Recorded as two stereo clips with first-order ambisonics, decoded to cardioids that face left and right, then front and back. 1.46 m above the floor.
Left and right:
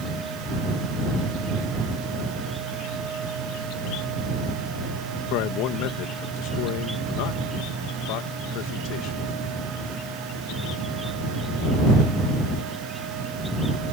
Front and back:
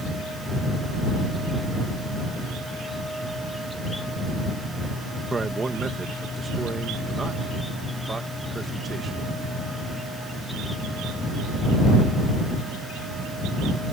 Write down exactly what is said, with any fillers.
Describe one method of destroying monotony in bot presentation.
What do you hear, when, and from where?
5.3 s a man speaking: 105° left